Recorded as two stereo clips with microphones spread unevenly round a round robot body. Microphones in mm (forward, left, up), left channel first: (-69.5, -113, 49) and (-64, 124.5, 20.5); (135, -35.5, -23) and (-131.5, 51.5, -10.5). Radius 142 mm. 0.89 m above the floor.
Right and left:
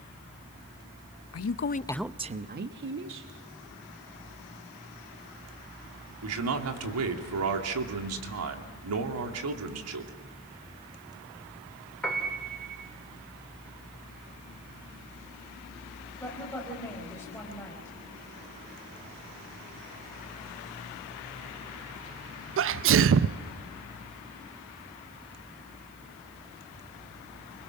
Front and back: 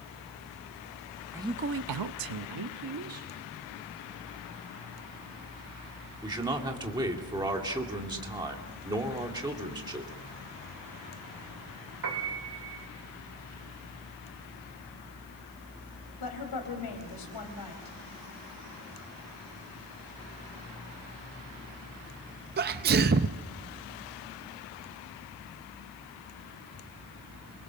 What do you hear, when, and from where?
1.3 s a woman speaking: 115° right, 0.9 m; by 3.3 s 125° left, 1.9 m
6.2 s a man speaking: 85° left, 2.5 m
12.0 s a piano: 175° right, 3.5 m
16.2 s a woman speaking: 10° right, 4.5 m
22.6 s a sneeze: 105° left, 0.6 m